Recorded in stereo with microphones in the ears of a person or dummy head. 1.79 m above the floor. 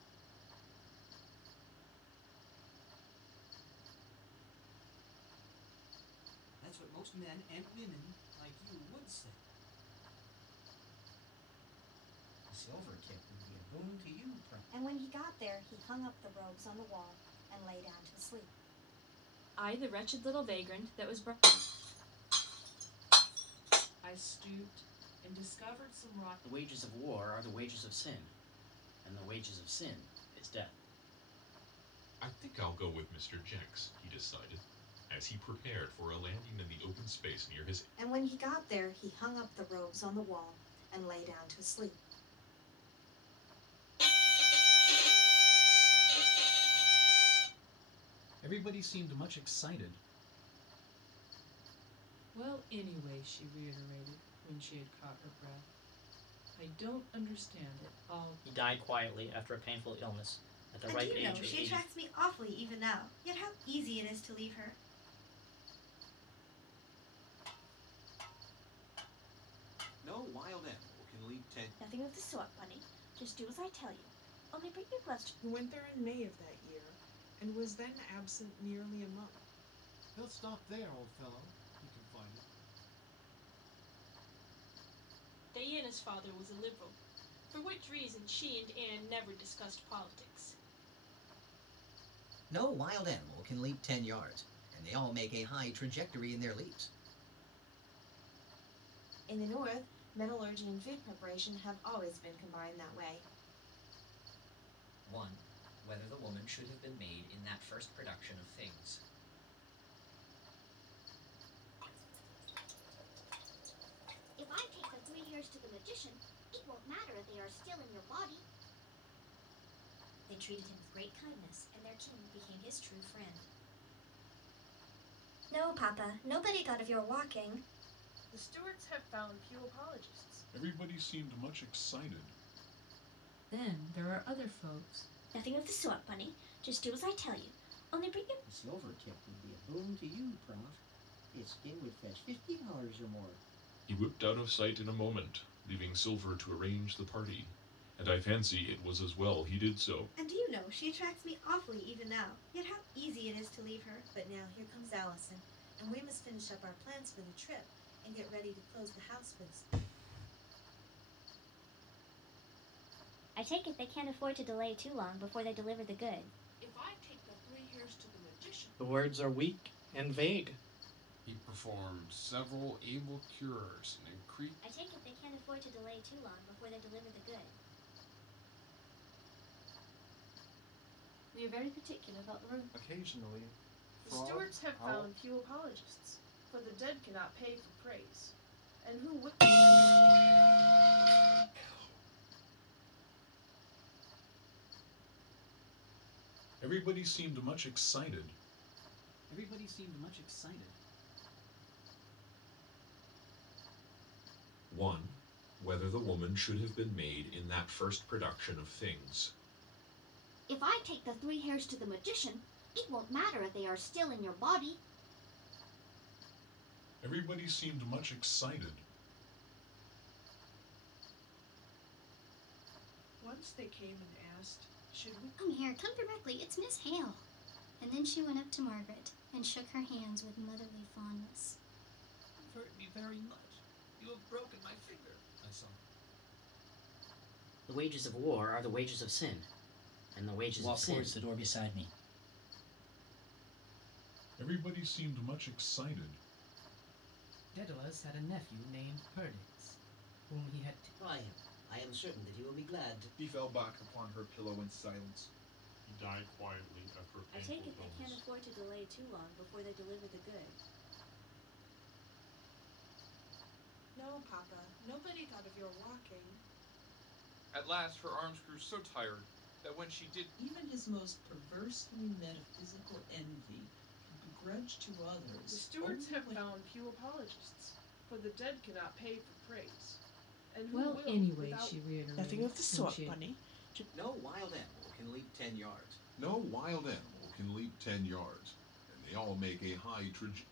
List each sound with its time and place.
6.6 s a man speaking: 60° left (ahead or behind), 1.5 m
12.5 s a man speaking: 55° left (ahead or behind), 1.6 m
14.7 s a woman speaking: 20° right (ahead or behind), 1.0 m
19.6 s a woman speaking: 5° right (ahead or behind), 0.9 m
21.4 s hammering: 15° right (ahead or behind), 1.6 m
24.0 s a woman speaking: 60° left (ahead or behind), 1.5 m
26.4 s a man speaking: 25° left (ahead or behind), 0.9 m
32.2 s a man speaking: 55° left (ahead or behind), 1.4 m
38.0 s a woman speaking: 75° left (ahead or behind), 1.0 m
44.0 s a violin: 35° left (ahead or behind), 0.9 m
48.4 s a man speaking: 60° left (ahead or behind), 1.3 m
52.3 s a woman speaking: 35° right (ahead or behind), 0.7 m
58.5 s a man speaking: 45° left (ahead or behind), 0.7 m
60.9 s a woman speaking: 60° left (ahead or behind), 1.6 m
67.5 s tapping: 20° left (ahead or behind), 1.0 m
70.0 s a man speaking: 15° left (ahead or behind), 0.9 m
71.8 s a woman speaking: 5° left (ahead or behind), 0.8 m
75.4 s a woman speaking: 55° left (ahead or behind), 0.7 m
80.2 s a man speaking: 50° left (ahead or behind), 1.4 m
85.5 s a woman speaking: 25° left (ahead or behind), 1.1 m
92.5 s a man speaking: 70° right (ahead or behind), 0.7 m
99.3 s a woman speaking: 70° left (ahead or behind), 1.1 m
105.1 s a man speaking: 50° left (ahead or behind), 1.5 m
111.8 s dripping: 10° right (ahead or behind), 0.6 m
114.4 s a woman speaking: 25° right (ahead or behind), 0.7 m
120.3 s a woman speaking: 45° left (ahead or behind), 1.2 m
125.5 s a woman speaking: 50° right (ahead or behind), 0.7 m
128.3 s a woman speaking: 25° left (ahead or behind), 0.6 m
130.5 s a man speaking: 45° left (ahead or behind), 0.7 m
133.5 s a woman speaking: 40° right (ahead or behind), 0.9 m
135.3 s a woman speaking: 60° left (ahead or behind), 1.1 m
138.5 s a man speaking: 30° right (ahead or behind), 0.9 m
143.9 s a man speaking: 75° left (ahead or behind), 1.1 m
150.2 s a woman speaking: 55° left (ahead or behind), 1.1 m
154.2 s a woman speaking: 40° right (ahead or behind), 0.7 m
159.7 s an explosion: 45° right (ahead or behind), 0.7 m
163.4 s a woman speaking: 5° right (ahead or behind), 0.6 m
166.6 s a woman speaking: 60° left (ahead or behind), 1.3 m
168.8 s a man speaking: centre (ahead or behind), 0.6 m
171.3 s a man speaking: 20° right (ahead or behind), 0.6 m
174.6 s a woman speaking: 65° left (ahead or behind), 1.3 m
181.3 s a woman speaking: 10° right (ahead or behind), 0.8 m
182.7 s a man speaking: 30° left (ahead or behind), 0.9 m
184.1 s a woman speaking: 15° right (ahead or behind), 0.7 m
189.4 s a bell: 60° right (ahead or behind), 0.7 m
191.5 s whispering: 35° right (ahead or behind), 0.9 m
196.6 s a man speaking: 70° left (ahead or behind), 1.1 m
199.3 s a man speaking: 50° left (ahead or behind), 1.4 m
204.7 s a man speaking: 30° left (ahead or behind), 1.1 m
210.5 s a woman speaking: 20° right (ahead or behind), 0.5 m
217.0 s a man speaking: 55° left (ahead or behind), 1.4 m
223.2 s a woman speaking: 55° left (ahead or behind), 1.3 m
225.4 s a woman speaking: 65° left (ahead or behind), 0.6 m
232.4 s a man speaking: 45° left (ahead or behind), 1.4 m
237.7 s a man speaking: 30° left (ahead or behind), 0.5 m
240.5 s a man speaking: 30° left (ahead or behind), 0.6 m
244.4 s a man speaking: 15° right (ahead or behind), 1.1 m
247.5 s a man speaking: 45° left (ahead or behind), 1.3 m
251.0 s a man speaking: 55° left (ahead or behind), 1.1 m
253.2 s a man speaking: 50° left (ahead or behind), 0.8 m
255.9 s a man speaking: 30° left (ahead or behind), 1.3 m
257.3 s a woman speaking: 20° right (ahead or behind), 0.7 m
263.9 s a woman speaking: 45° left (ahead or behind), 1.3 m
267.5 s a man speaking: centre (ahead or behind), 0.7 m
270.4 s a woman speaking: 85° left, 1.2 m
275.5 s a woman speaking: 40° left (ahead or behind), 1.2 m
280.7 s a woman speaking: 50° left (ahead or behind), 0.5 m
282.2 s a woman speaking: 35° left (ahead or behind), 0.6 m
283.9 s a man speaking: 10° left (ahead or behind), 1.1 m
286.2 s a man speaking: 25° left (ahead or behind), 0.6 m